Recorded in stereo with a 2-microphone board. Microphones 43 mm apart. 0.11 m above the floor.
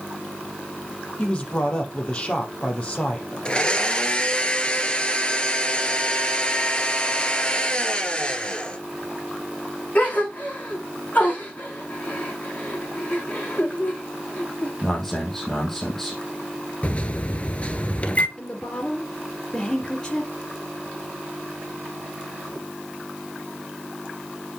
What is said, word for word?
He was brought up with a shock by the sight. Nonsense, nonsense. And the bottle, the handkerchief.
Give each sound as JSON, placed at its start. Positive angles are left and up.
{"t": 1.2, "sound": "a man speaking", "side_deg": 25, "distance_m": 3.5}
{"t": 3.5, "sound": "a blender", "side_deg": 25, "distance_m": 1.5}
{"t": 9.9, "sound": "a gasp", "side_deg": 40, "distance_m": 5.5}
{"t": 14.8, "sound": "a man speaking", "side_deg": 10, "distance_m": 3.5}
{"t": 16.8, "sound": "a microwave", "side_deg": 35, "distance_m": 1.3}
{"t": 18.4, "sound": "a woman speaking", "side_deg": 25, "distance_m": 2.0}